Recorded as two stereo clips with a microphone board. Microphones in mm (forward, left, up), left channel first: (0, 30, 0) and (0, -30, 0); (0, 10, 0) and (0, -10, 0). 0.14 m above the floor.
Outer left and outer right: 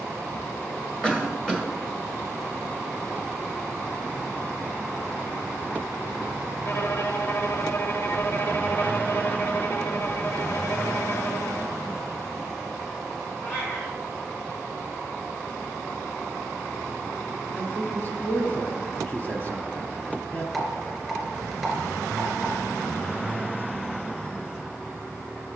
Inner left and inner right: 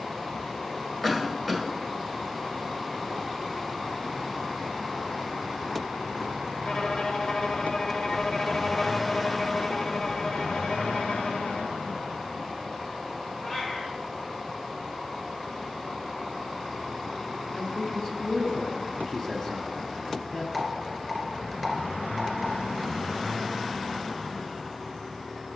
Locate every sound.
1.0 s a cough: 15° left (ahead or behind), 1.6 m
6.7 s a violin: 45° left (ahead or behind), 0.5 m
13.4 s a cat meowing: 45° left (ahead or behind), 4 m
17.6 s a man speaking: 30° left (ahead or behind), 1.2 m
20.5 s a rattle: 5° left (ahead or behind), 1.8 m